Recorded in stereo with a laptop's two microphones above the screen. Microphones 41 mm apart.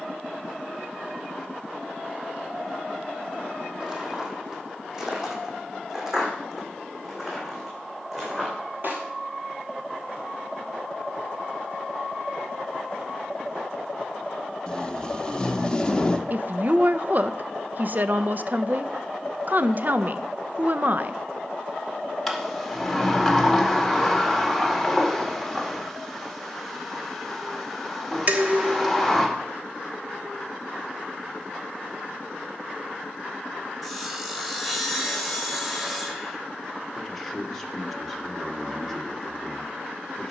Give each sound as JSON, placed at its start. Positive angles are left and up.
{"t": 3.8, "sound": "footsteps", "side_deg": -15, "distance_m": 2.5}
{"t": 8.8, "sound": "a snare drum", "side_deg": -45, "distance_m": 4.0}
{"t": 14.7, "sound": "tape being pulled", "side_deg": 20, "distance_m": 0.6}
{"t": 16.3, "sound": "a woman speaking", "side_deg": -45, "distance_m": 0.5}
{"t": 22.3, "sound": "a sliding door", "side_deg": 0, "distance_m": 2.0}
{"t": 28.3, "sound": "dishes clattering", "side_deg": -45, "distance_m": 1.1}
{"t": 33.8, "sound": "sawing", "side_deg": -5, "distance_m": 1.5}
{"t": 37.0, "sound": "a man speaking", "side_deg": 0, "distance_m": 1.6}